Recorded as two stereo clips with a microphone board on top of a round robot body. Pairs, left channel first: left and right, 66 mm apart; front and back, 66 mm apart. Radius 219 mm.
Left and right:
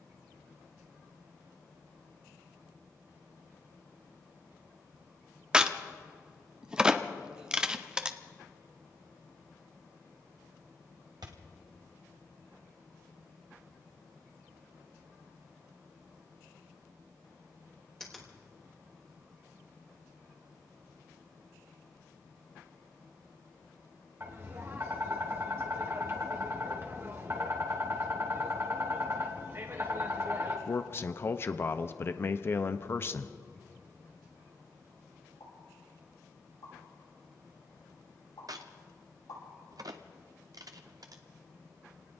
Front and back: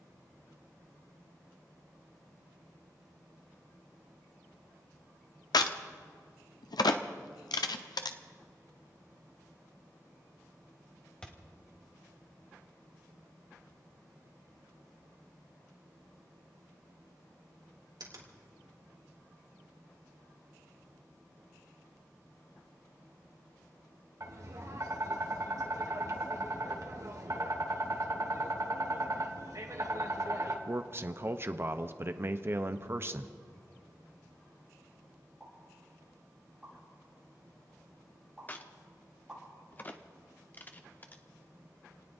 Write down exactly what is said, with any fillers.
Works in culture bottles, but it may fail in person.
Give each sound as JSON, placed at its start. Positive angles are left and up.
{"t": 5.5, "sound": "a crack", "azimuth_deg": -15, "distance_m": 0.6}
{"t": 11.2, "sound": "a thud", "azimuth_deg": -75, "distance_m": 1.3}
{"t": 18.0, "sound": "a finger snap", "azimuth_deg": 175, "distance_m": 3.0}
{"t": 24.2, "sound": "tapping", "azimuth_deg": -145, "distance_m": 1.7}
{"t": 30.7, "sound": "a man speaking", "azimuth_deg": 135, "distance_m": 0.8}
{"t": 35.4, "sound": "a pop", "azimuth_deg": 100, "distance_m": 8.5}
{"t": 38.5, "sound": "a crack", "azimuth_deg": -65, "distance_m": 0.5}